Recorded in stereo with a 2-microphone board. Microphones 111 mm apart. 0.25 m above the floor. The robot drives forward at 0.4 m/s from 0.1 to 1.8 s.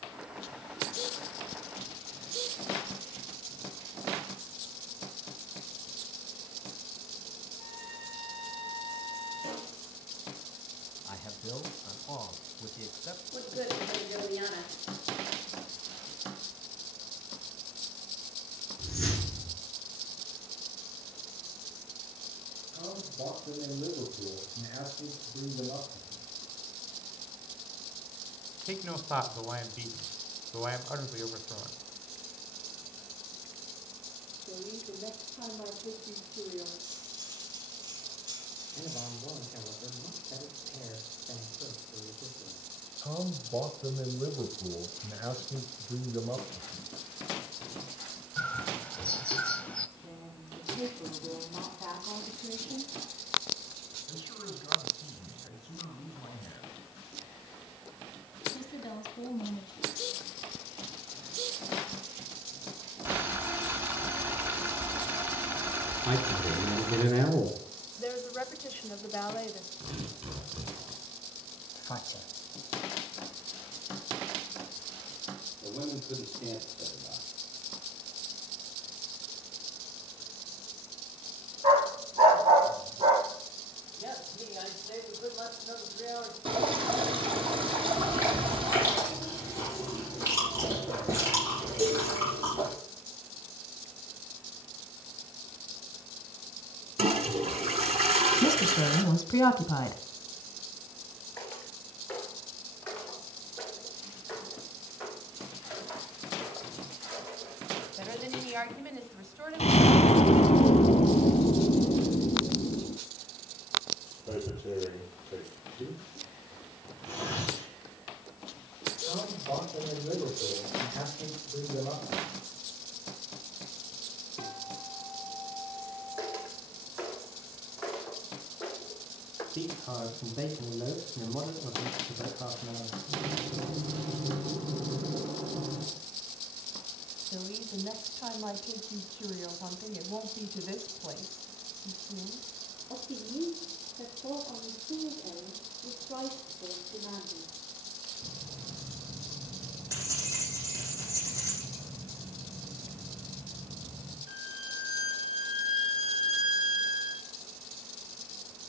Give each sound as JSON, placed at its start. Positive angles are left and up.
{"t": 7.6, "sound": "a trumpet", "side_deg": -60, "distance_m": 5.0}
{"t": 9.4, "sound": "a snare drum", "side_deg": -60, "distance_m": 4.0}
{"t": 11.1, "sound": "a man speaking", "side_deg": 20, "distance_m": 0.9}
{"t": 13.3, "sound": "a woman speaking", "side_deg": -70, "distance_m": 4.5}
{"t": 18.8, "sound": "a whoosh", "side_deg": 0, "distance_m": 6.0}
{"t": 22.7, "sound": "a man speaking", "side_deg": -75, "distance_m": 4.5}
{"t": 28.7, "sound": "a man speaking", "side_deg": -15, "distance_m": 1.1}
{"t": 34.5, "sound": "a woman speaking", "side_deg": -20, "distance_m": 5.0}
{"t": 36.8, "sound": "cutlery clinking", "side_deg": -35, "distance_m": 3.0}
{"t": 38.8, "sound": "a man speaking", "side_deg": 0, "distance_m": 4.5}
{"t": 43.0, "sound": "a man speaking", "side_deg": -25, "distance_m": 1.2}
{"t": 48.4, "sound": "a bird", "side_deg": 10, "distance_m": 0.5}
{"t": 50.0, "sound": "a woman speaking", "side_deg": -20, "distance_m": 9.5}
{"t": 54.1, "sound": "a man speaking", "side_deg": 35, "distance_m": 3.5}
{"t": 58.5, "sound": "a woman speaking", "side_deg": 40, "distance_m": 1.6}
{"t": 63.0, "sound": "boiling", "side_deg": -20, "distance_m": 1.4}
{"t": 66.0, "sound": "a man speaking", "side_deg": -45, "distance_m": 3.0}
{"t": 68.0, "sound": "a woman speaking", "side_deg": 15, "distance_m": 1.0}
{"t": 69.8, "sound": "tearing paper", "side_deg": -60, "distance_m": 2.5}
{"t": 71.8, "sound": "a man speaking", "side_deg": 30, "distance_m": 1.0}
{"t": 75.6, "sound": "a man speaking", "side_deg": -15, "distance_m": 7.5}
{"t": 81.6, "sound": "a dog barking", "side_deg": -75, "distance_m": 5.5}
{"t": 84.0, "sound": "a man speaking", "side_deg": -55, "distance_m": 8.0}
{"t": 86.5, "sound": "dripping", "side_deg": -50, "distance_m": 1.8}
{"t": 87.9, "sound": "chewing", "side_deg": -25, "distance_m": 8.5}
{"t": 91.8, "sound": "a chime", "side_deg": -65, "distance_m": 6.0}
{"t": 97.0, "sound": "a toilet flushing", "side_deg": -70, "distance_m": 1.3}
{"t": 98.4, "sound": "a woman speaking", "side_deg": 30, "distance_m": 1.2}
{"t": 101.4, "sound": "footsteps", "side_deg": 20, "distance_m": 4.0}
{"t": 108.0, "sound": "a woman speaking", "side_deg": -25, "distance_m": 1.7}
{"t": 109.6, "sound": "an explosion", "side_deg": 75, "distance_m": 0.9}
{"t": 114.3, "sound": "tearing paper", "side_deg": -35, "distance_m": 8.0}
{"t": 119.0, "sound": "a man speaking", "side_deg": -10, "distance_m": 8.0}
{"t": 124.4, "sound": "a guitar", "side_deg": 15, "distance_m": 3.0}
{"t": 126.2, "sound": "footsteps", "side_deg": -20, "distance_m": 3.5}
{"t": 129.6, "sound": "a man speaking", "side_deg": -20, "distance_m": 1.5}
{"t": 133.1, "sound": "breathing", "side_deg": -55, "distance_m": 3.0}
{"t": 137.3, "sound": "a woman speaking", "side_deg": -20, "distance_m": 1.3}
{"t": 142.9, "sound": "a woman speaking", "side_deg": -20, "distance_m": 6.0}
{"t": 148.2, "sound": "keys jangling", "side_deg": -25, "distance_m": 5.5}
{"t": 154.3, "sound": "a violin", "side_deg": -65, "distance_m": 4.0}